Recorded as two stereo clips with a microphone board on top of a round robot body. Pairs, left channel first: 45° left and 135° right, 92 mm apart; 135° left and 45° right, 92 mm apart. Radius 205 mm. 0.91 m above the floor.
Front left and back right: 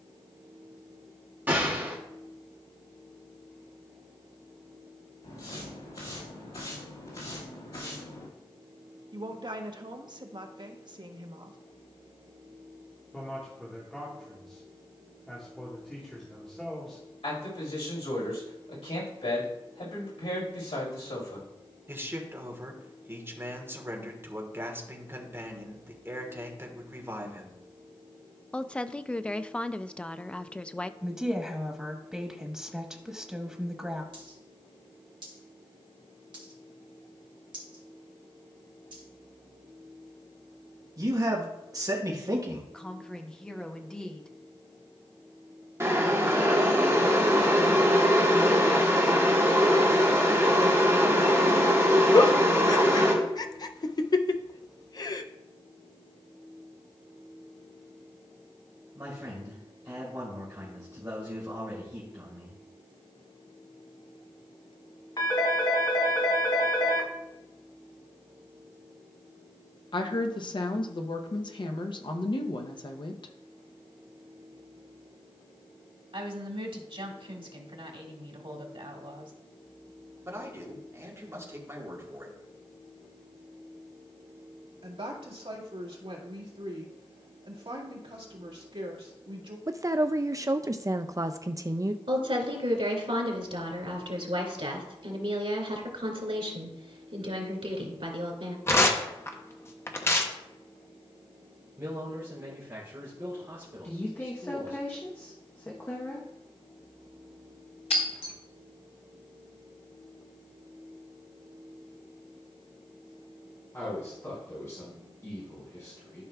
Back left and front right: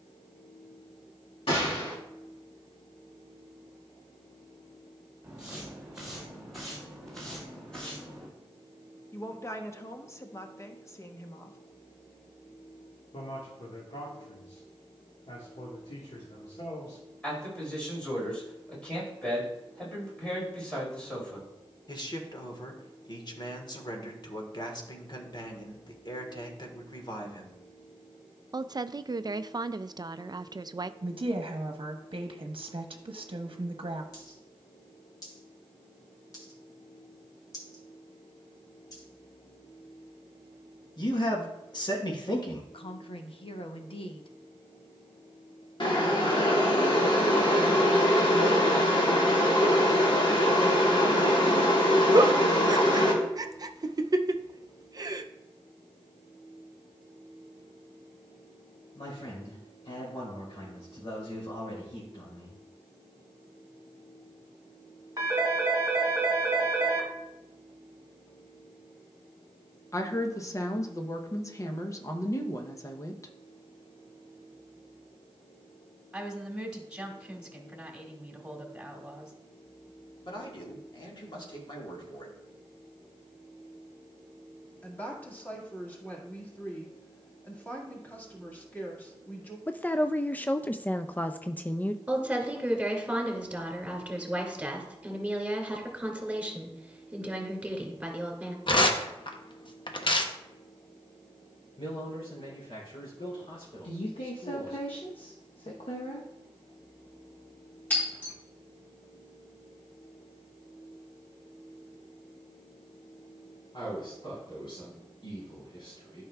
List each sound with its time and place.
1.5 s a gunshot: 155° left, 2 m
5.2 s footsteps: 35° left, 4 m; by 8.3 s 60° left, 3 m
9.1 s a woman speaking: 165° right, 1.0 m
13.1 s a man speaking: 130° left, 1.7 m
17.2 s a man speaking: 55° left, 4.5 m
21.9 s a man speaking: 165° left, 1.5 m
28.5 s a woman speaking: 30° right, 0.5 m
31.0 s a woman speaking: 50° right, 1.0 m
34.1 s a dropped coin: 170° right, 1.4 m
41.0 s a man speaking: 175° left, 1.3 m
42.7 s a woman speaking: 125° left, 1.0 m
45.8 s boiling: 165° left, 1.8 m
52.1 s a giggle: straight ahead, 0.5 m
59.0 s a man speaking: 160° left, 3 m
65.2 s a phone ringing: 5° left, 1.5 m
69.9 s a woman speaking: 80° left, 0.9 m
76.1 s a woman speaking: 125° right, 1.9 m
80.2 s a man speaking: 165° left, 1.8 m
84.8 s a woman speaking: 155° right, 1.9 m
89.7 s a woman speaking: 160° right, 0.5 m
92.1 s a woman speaking: 120° right, 2.5 m
98.7 s tearing paper: 110° left, 1.0 m
101.8 s a man speaking: 160° left, 3 m
103.8 s a woman speaking: 115° left, 1.1 m
107.9 s breaking glass: 60° left, 0.9 m
113.7 s a man speaking: 100° left, 4 m